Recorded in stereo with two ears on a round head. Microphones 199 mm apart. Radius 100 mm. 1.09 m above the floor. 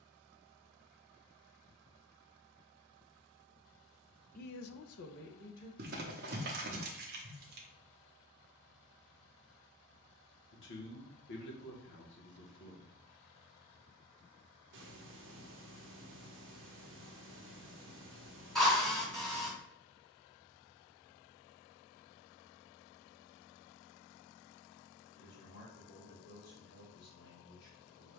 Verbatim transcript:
He has also lately turned two biblical accounts of the flood. It is remarkable that those who held this language were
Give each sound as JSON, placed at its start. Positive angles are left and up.
{"t": 4.3, "sound": "a woman speaking", "side_deg": 40, "distance_m": 0.5}
{"t": 5.8, "sound": "crumpling", "side_deg": -45, "distance_m": 0.8}
{"t": 10.5, "sound": "a man speaking", "side_deg": 55, "distance_m": 1.1}
{"t": 14.7, "sound": "a hiss", "side_deg": -60, "distance_m": 0.8}
{"t": 18.6, "sound": "a drill", "side_deg": 0, "distance_m": 1.3}
{"t": 25.1, "sound": "a man speaking", "side_deg": 60, "distance_m": 1.8}